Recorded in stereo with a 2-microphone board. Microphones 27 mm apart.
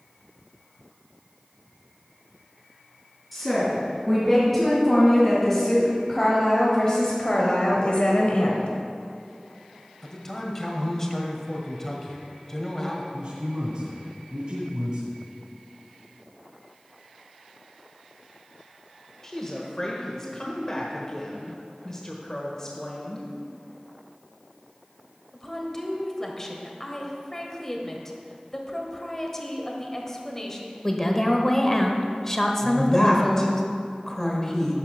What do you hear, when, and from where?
3.3 s a woman speaking: 5° left (ahead or behind), 2.5 m; by 8.7 s 45° left (ahead or behind), 1.2 m
10.0 s a man speaking: 15° left (ahead or behind), 1.4 m
13.1 s a man speaking: 40° right (ahead or behind), 2.5 m
19.2 s a woman speaking: 20° left (ahead or behind), 1.3 m
25.3 s a woman speaking: 15° left (ahead or behind), 1.4 m
30.8 s a woman speaking: 15° left (ahead or behind), 1.0 m
32.6 s a woman speaking: 20° left (ahead or behind), 1.6 m